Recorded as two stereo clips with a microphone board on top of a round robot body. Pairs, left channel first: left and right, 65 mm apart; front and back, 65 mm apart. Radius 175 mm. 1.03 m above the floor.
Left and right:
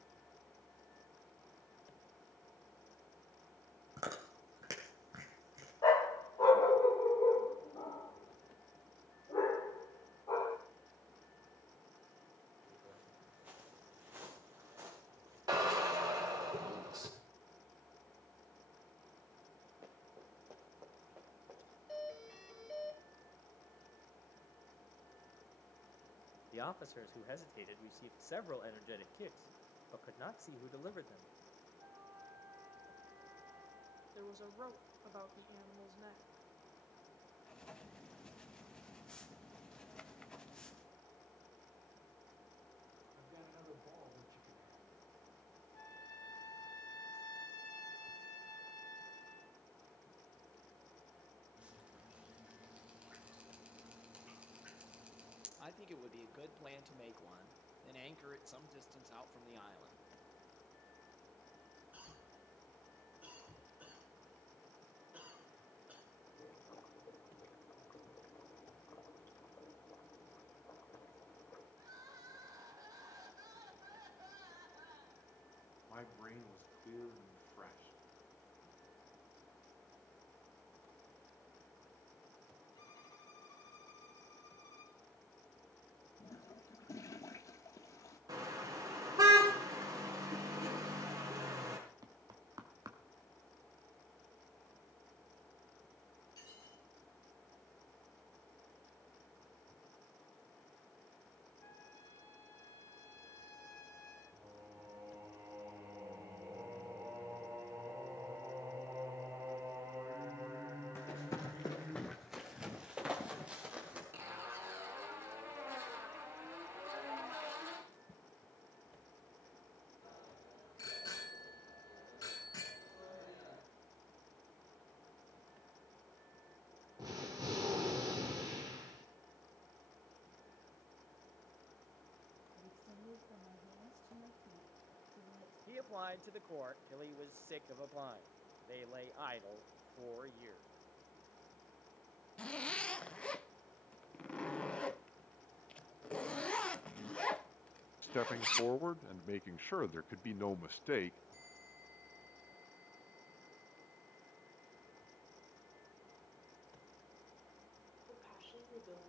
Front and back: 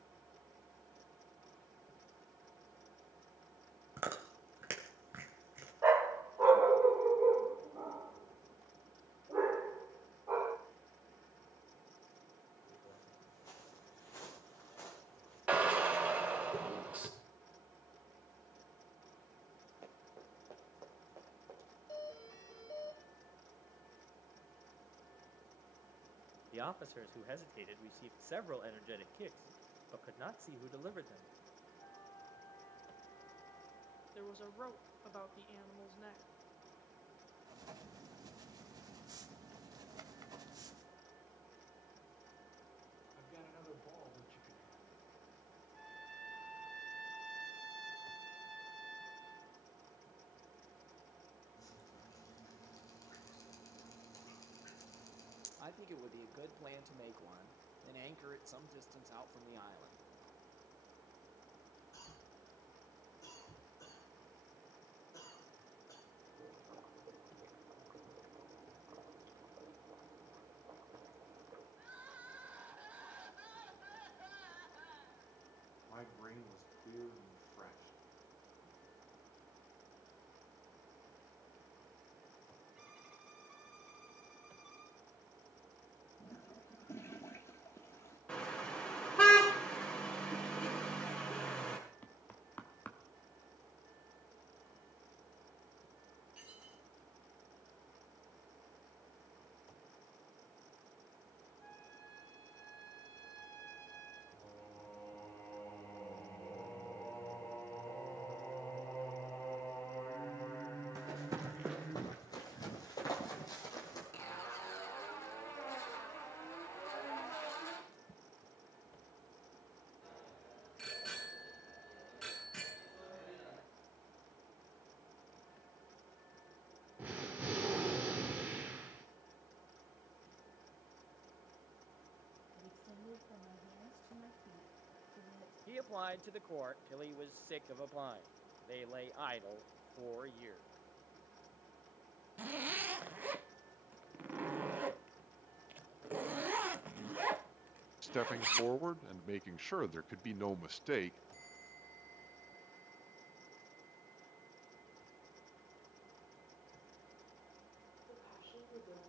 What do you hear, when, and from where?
4.0 s chewing: 130° right, 1.6 m
5.8 s a dog barking: 120° left, 1.6 m
12.6 s footsteps: 20° right, 4.5 m; by 15.4 s 55° right, 5 m
15.5 s a drill: 115° right, 2.5 m
19.8 s running footsteps: 140° right, 2.0 m; by 21.7 s 145° right, 4.5 m
21.9 s a doorbell: 10° right, 4 m
26.5 s a man speaking: 125° left, 0.8 m
31.8 s a flute: 35° right, 1.8 m
34.1 s a woman speaking: 70° right, 1.6 m
37.5 s writing: 165° left, 0.9 m
43.1 s a man speaking: 75° right, 3.5 m
45.7 s a trumpet: 90° left, 6.5 m
51.6 s dripping: 20° right, 2.5 m
55.6 s a man speaking: 175° right, 1.3 m
61.9 s a cough: 25° right, 6 m
66.2 s boiling: 140° left, 3 m
71.8 s crying: 115° right, 2.5 m
75.9 s a man speaking: 30° left, 3.5 m
82.8 s a violin: 95° left, 3.5 m
86.2 s a toilet flushing: 50° left, 0.5 m
88.3 s a car horn: 70° right, 6 m
92.0 s knocking: 65° right, 1.5 m
96.4 s dishes clattering: 105° left, 3.5 m
101.6 s a trumpet: 45° left, 4.5 m
104.3 s singing: 45° right, 7 m
111.0 s running footsteps: 145° left, 1.7 m; by 114.0 s 20° right, 3.5 m
114.1 s a zipper: 40° right, 5 m
117.9 s a splash: 55° left, 0.5 m
120.0 s a bicycle bell: 80° left, 9 m
127.0 s an explosion: 130° right, 0.7 m
132.6 s a woman speaking: 130° right, 2.5 m
135.7 s a man speaking: 130° right, 0.6 m
142.4 s a zipper: 145° left, 0.6 m
148.0 s a man speaking: 80° left, 0.5 m
151.3 s a bell: 40° right, 9.5 m
158.1 s a woman speaking: straight ahead, 4 m